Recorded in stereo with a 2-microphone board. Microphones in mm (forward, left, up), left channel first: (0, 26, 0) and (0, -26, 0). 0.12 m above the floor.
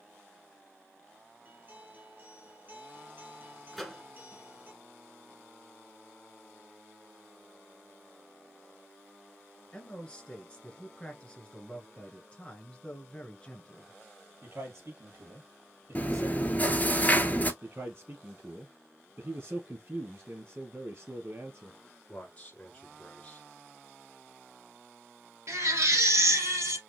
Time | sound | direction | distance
1.4 | a guitar | 40° right (ahead or behind) | 3 m
3.7 | a microwave | centre (ahead or behind) | 1.1 m
9.7 | a man speaking | 20° left (ahead or behind) | 1.7 m
14.4 | a man speaking | 55° right (ahead or behind) | 3 m
15.9 | chewing | 30° left (ahead or behind) | 1.0 m
17.6 | a man speaking | 45° right (ahead or behind) | 1.9 m
22.1 | a man speaking | 25° left (ahead or behind) | 1.3 m
25.5 | a baby crying | 60° right (ahead or behind) | 2.5 m